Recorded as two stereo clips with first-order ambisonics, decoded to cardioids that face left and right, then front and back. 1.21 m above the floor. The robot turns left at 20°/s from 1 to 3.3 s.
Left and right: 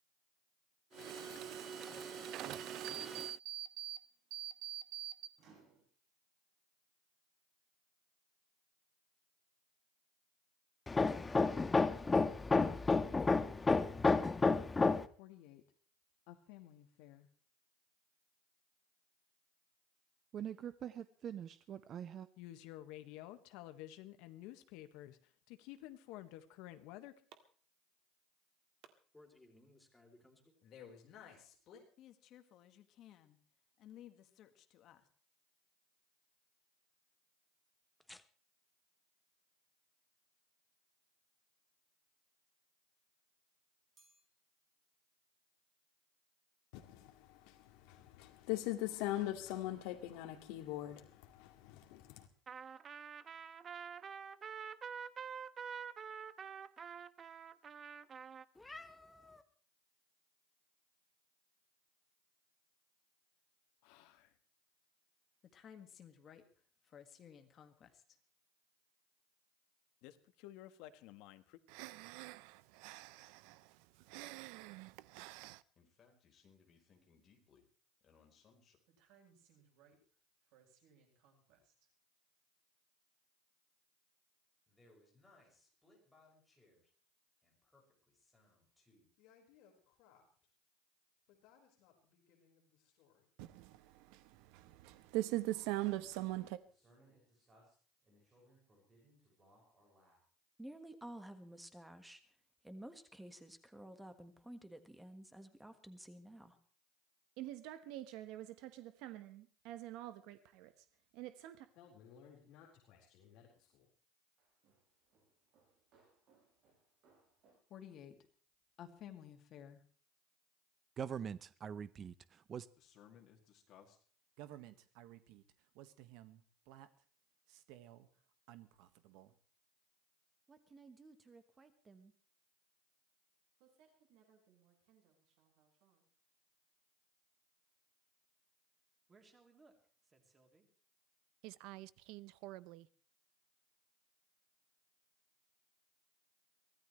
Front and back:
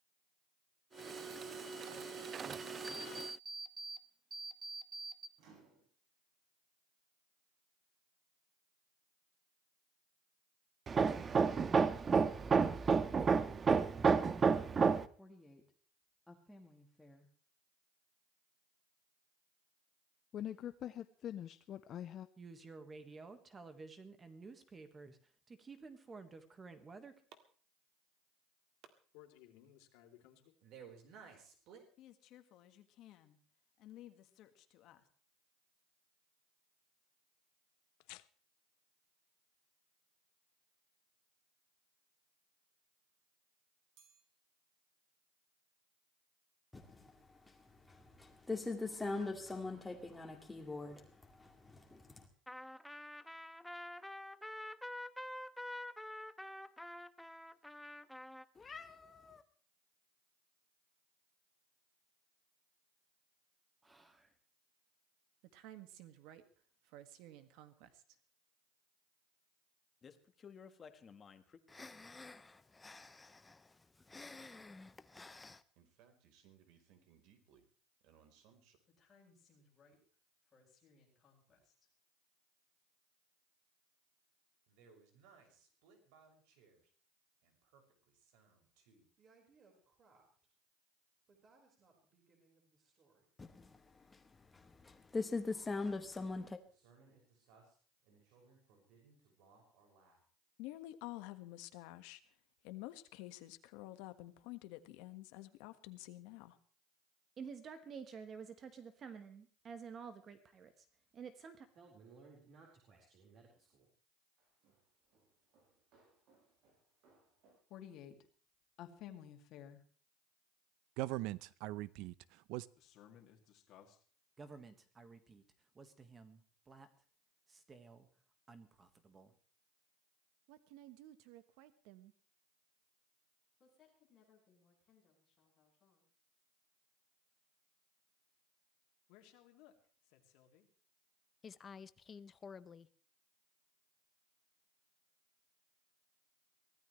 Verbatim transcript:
forty-eight. A family affair. When Agrippa had finished what I have... Use your radio, television, and newspapers to keep informed of current weather... Towards evening, the sky becomes cool. There was nice split. Be as cheerful as you can, and leave the search to us. This is the sound of someone typing on a keyboard. The time seemed ripe for Assyrian conquest. This peculiar reflection of mine proved... In fact, he seemed to be thinking deeply. And on some sh- The time seemed ripe for Assyrian conquest. There was nice split-bottom chairs, and perfectly sound, too. The idea of craft. But that is not the beginning of the story. This is the sound of someone typing. Sermon is discussed, and the children forbidden to romp or laugh. Nearly all have a mustache, in most cases curled up and pointed at the ends, as we often see now. In his dark nature, there was a touch of the feminine, as in all the great pirates, and it sometimes... Feldman learned not to question in medical school. forty-eight. A family affair. Government, I repeat, was... The sermon is discussed. Government, I repeat, was to him flat, stale, unprofitable. What can I do to requite them? Cosette had never been more tender with Jean Valjean. Where shall we look? Said Sylvie. His eyes pained horribly.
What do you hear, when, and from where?
2.8 s an alarm clock: 95° right, 1.0 m; by 5.3 s 105° right, 1.0 m
5.4 s a microwave: 140° right, 7 m
10.9 s hammering: 150° left, 0.7 m
15.2 s a woman speaking: 85° left, 1.6 m
20.3 s a woman speaking: 45° right, 0.6 m
22.4 s a woman speaking: 105° left, 1.6 m
27.3 s chopping: 130° right, 1.8 m
29.1 s a man speaking: 5° left, 3.5 m
30.6 s a man speaking: 140° left, 4.5 m
32.0 s a woman speaking: 40° left, 1.8 m
38.0 s tearing paper: 5° left, 0.5 m
44.0 s a chime: 155° right, 5.5 m
46.7 s typing on a keyboard: 85° left, 2 m
52.5 s a trumpet: 80° right, 0.6 m
58.5 s a cat meowing: 25° left, 0.8 m
63.8 s whispering: 100° left, 2 m
65.4 s a woman speaking: 150° left, 1.9 m
70.0 s a man speaking: 65° left, 1.5 m
71.7 s breathing: 80° right, 0.6 m
75.8 s a man speaking: 150° left, 4 m
78.9 s a woman speaking: 70° right, 9.5 m
84.7 s a man speaking: 175° left, 6.5 m
89.2 s a woman speaking: 115° left, 5 m
93.4 s typing on a keyboard: 75° right, 1.0 m
96.7 s a man speaking: 160° right, 6.5 m
100.6 s a woman speaking: 5° right, 1.6 m
107.4 s a woman speaking: 115° right, 1.2 m
111.8 s a man speaking: 130° left, 4.5 m
114.4 s footsteps: 135° right, 10 m; by 117.6 s 140° right, 12 m
117.7 s a woman speaking: 40° left, 2.5 m
121.0 s a man speaking: 155° right, 0.6 m
122.8 s a man speaking: 45° left, 2.5 m
124.4 s a man speaking: 105° right, 1.6 m
130.5 s a woman speaking: 165° right, 1.1 m
133.6 s a woman speaking: 65° right, 9 m
139.1 s a man speaking: 15° right, 3.5 m
141.4 s a woman speaking: 70° right, 0.7 m